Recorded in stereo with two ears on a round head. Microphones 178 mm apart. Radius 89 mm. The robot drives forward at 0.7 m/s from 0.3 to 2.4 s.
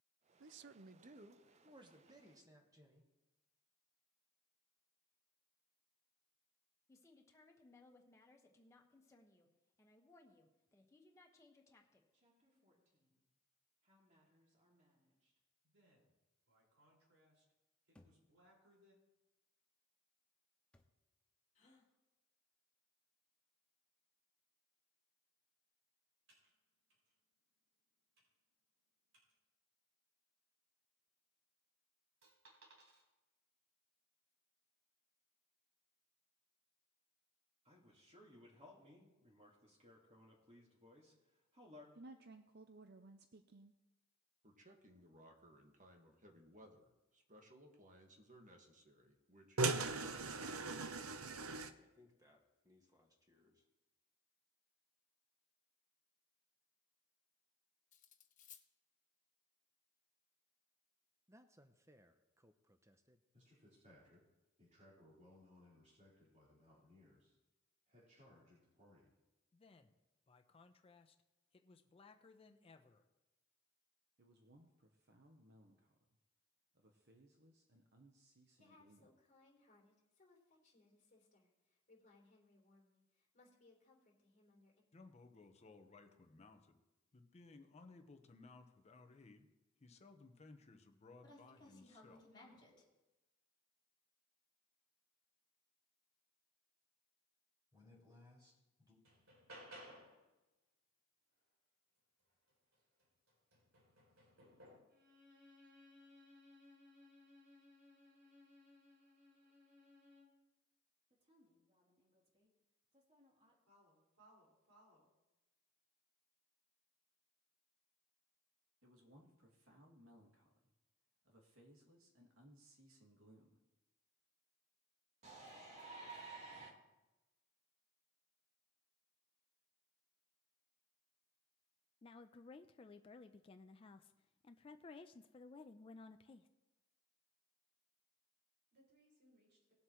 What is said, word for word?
"We certainly do. More's the pity," snapped Jenny. "You seem determined to meddle with matters that do not concern you, and I warn you that if you do not change your tactic..." Chapter fourteen. How Matters Are Managed. Then, by contrast, it was blacker than... "I was sure you would help me," remarked the Scarecrow in a pleased voice. "How large..." "Do not drink cold water when speaking." "For checking the rocker in time of heavy weather, special appliances are necessary, which..." I think that needs last year's. "That's unfair," Cope protested. Mister Fitzpatrick, a trapper well known and respected by the Mountaineers, had charge of the party. Then, by contrast, it was blacker than ever. It was one of profound melancholy, of a phaseless and unceasing... "Dad, so kind-hearted, so affectionate a sister," replied Henry warmly. "Must be a comfort to him under..." Jumbo goes all right when mounted, but being unable to mount without aid, he seldom ventures abroad but by himself. "But I think I see how we can manage it." When at last... But tell me, Robin Ingoldsby, dost thou know aught... Follow, follow, follow. It was one of profound melancholy, of a phaseless and unceasing gloom. Now a great hurly-burly began in the house, and preparations for the wedding went on apace. The three soon reached the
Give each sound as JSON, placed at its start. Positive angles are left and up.
{"t": 0.4, "sound": "a man speaking", "side_deg": -65, "distance_m": 0.5}
{"t": 6.9, "sound": "a woman speaking", "side_deg": 15, "distance_m": 1.4}
{"t": 12.1, "sound": "a woman speaking", "side_deg": -35, "distance_m": 2.5}
{"t": 15.6, "sound": "a man speaking", "side_deg": -80, "distance_m": 5.5}
{"t": 17.9, "sound": "a thud", "side_deg": 5, "distance_m": 1.0}
{"t": 21.6, "sound": "a gasp", "side_deg": 40, "distance_m": 3.0}
{"t": 26.3, "sound": "typing on a keyboard", "side_deg": -70, "distance_m": 5.0}
{"t": 32.2, "sound": "a dropped coin", "side_deg": -70, "distance_m": 3.5}
{"t": 37.6, "sound": "a man speaking", "side_deg": -30, "distance_m": 1.9}
{"t": 42.0, "sound": "a woman speaking", "side_deg": -50, "distance_m": 0.5}
{"t": 44.4, "sound": "a man speaking", "side_deg": -40, "distance_m": 1.7}
{"t": 49.6, "sound": "a drill", "side_deg": -75, "distance_m": 0.7}
{"t": 51.8, "sound": "a man speaking", "side_deg": -20, "distance_m": 1.9}
{"t": 57.9, "sound": "cutlery clinking", "side_deg": 40, "distance_m": 0.9}
{"t": 61.3, "sound": "a man speaking", "side_deg": -15, "distance_m": 0.6}
{"t": 63.3, "sound": "a man speaking", "side_deg": -40, "distance_m": 4.5}
{"t": 69.5, "sound": "a man speaking", "side_deg": 30, "distance_m": 0.9}
{"t": 74.2, "sound": "a man speaking", "side_deg": -55, "distance_m": 1.0}
{"t": 78.6, "sound": "a woman speaking", "side_deg": 40, "distance_m": 3.5}
{"t": 84.9, "sound": "a man speaking", "side_deg": 35, "distance_m": 1.1}
{"t": 91.2, "sound": "a woman speaking", "side_deg": 25, "distance_m": 4.0}
{"t": 97.7, "sound": "a man speaking", "side_deg": -20, "distance_m": 5.5}
{"t": 99.0, "sound": "hammering", "side_deg": -75, "distance_m": 3.0}
{"t": 104.9, "sound": "a violin", "side_deg": -55, "distance_m": 5.0}
{"t": 111.1, "sound": "a woman speaking", "side_deg": -30, "distance_m": 3.0}
{"t": 113.7, "sound": "a woman speaking", "side_deg": -80, "distance_m": 5.0}
{"t": 118.8, "sound": "a man speaking", "side_deg": -75, "distance_m": 2.5}
{"t": 125.2, "sound": "a shout", "side_deg": -40, "distance_m": 4.0}
{"t": 132.0, "sound": "a woman speaking", "side_deg": 25, "distance_m": 0.5}
{"t": 138.7, "sound": "a woman speaking", "side_deg": -55, "distance_m": 5.0}